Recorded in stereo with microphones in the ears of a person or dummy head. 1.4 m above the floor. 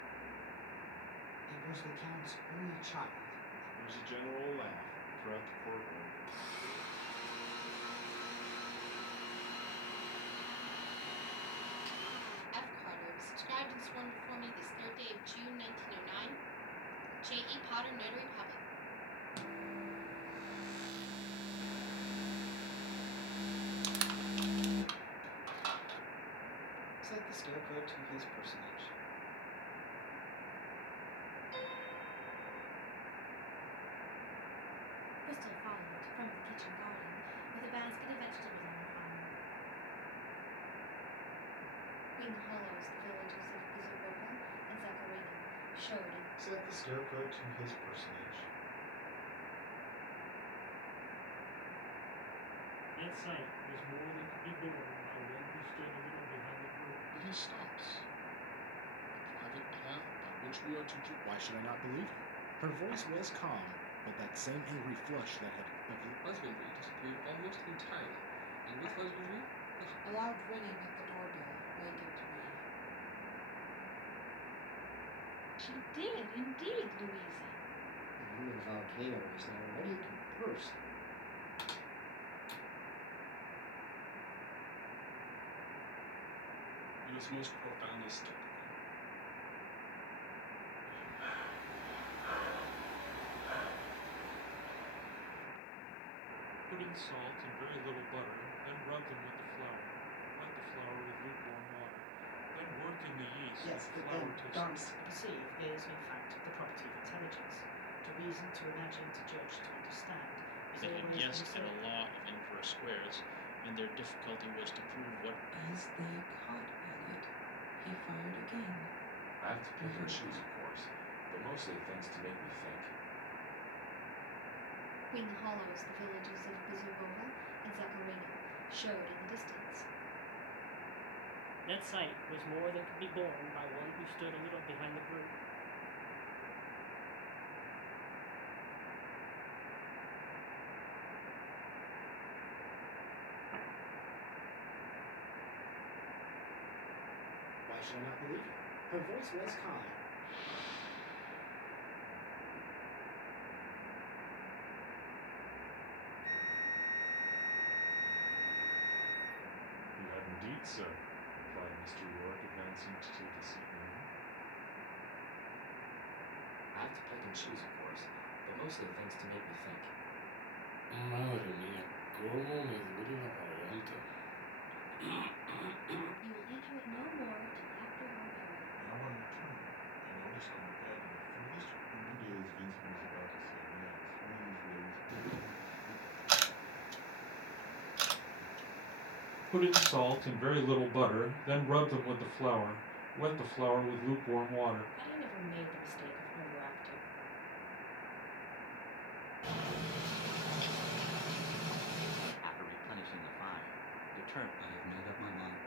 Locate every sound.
1.5 s a man speaking: 15° left (ahead or behind), 2 m
3.8 s a man speaking: 30° left (ahead or behind), 1.3 m
6.3 s a blender: 10° left (ahead or behind), 1.6 m
12.5 s a woman speaking: 30° right (ahead or behind), 1.6 m
19.4 s a microwave: 45° right (ahead or behind), 0.8 m
23.8 s crushing: 80° right, 0.7 m
27.0 s a man speaking: 25° left (ahead or behind), 1.1 m
31.5 s a piano: 55° right (ahead or behind), 1.7 m
35.3 s a woman speaking: 45° right (ahead or behind), 1.0 m
42.2 s a woman speaking: 20° left (ahead or behind), 2.5 m
46.4 s a man speaking: 25° right (ahead or behind), 2.5 m
53.0 s a man speaking: 35° left (ahead or behind), 2.5 m
57.1 s a man speaking: 5° right (ahead or behind), 0.8 m
61.2 s a man speaking: 60° right (ahead or behind), 0.6 m
66.2 s a man speaking: 60° right (ahead or behind), 0.7 m
70.0 s a woman speaking: 20° left (ahead or behind), 1.5 m
75.6 s a woman speaking: 5° left (ahead or behind), 0.8 m
78.2 s a man speaking: 5° right (ahead or behind), 1.5 m
81.6 s a cupboard door: 20° left (ahead or behind), 0.7 m
87.0 s a man speaking: 35° right (ahead or behind), 2.5 m
90.9 s breathing: 5° right (ahead or behind), 2.5 m
96.7 s a man speaking: 45° right (ahead or behind), 0.9 m
103.6 s a woman speaking: 35° left (ahead or behind), 2 m
105.0 s a man speaking: 85° left, 1.2 m
110.8 s a man speaking: 55° left (ahead or behind), 0.8 m
115.5 s a woman speaking: 5° right (ahead or behind), 2.5 m
119.4 s a man speaking: 15° right (ahead or behind), 1.3 m
125.1 s a woman speaking: 70° right (ahead or behind), 1.0 m
131.7 s a man speaking: 40° right (ahead or behind), 0.6 m
147.7 s a man speaking: 15° right (ahead or behind), 2 m
150.2 s a whoosh: 35° left (ahead or behind), 1.4 m
156.2 s a flute: 5° left (ahead or behind), 3 m
160.0 s a man speaking: 30° right (ahead or behind), 0.6 m
166.7 s a man speaking: 80° right, 1.2 m
170.9 s a cough: 40° right (ahead or behind), 2.5 m
176.2 s a woman speaking: 45° left (ahead or behind), 1.3 m
178.8 s a man speaking: 20° right (ahead or behind), 2.5 m
182.0 s a man speaking: 45° left (ahead or behind), 1.7 m
185.1 s a camera shutter: 75° right (ahead or behind), 0.7 m
189.5 s a man speaking: 10° right (ahead or behind), 1.2 m
194.9 s a woman speaking: 15° right (ahead or behind), 3 m
199.4 s boiling: 20° right (ahead or behind), 2.5 m
202.4 s a man speaking: 20° left (ahead or behind), 0.5 m
204.6 s a man speaking: 80° left, 1.3 m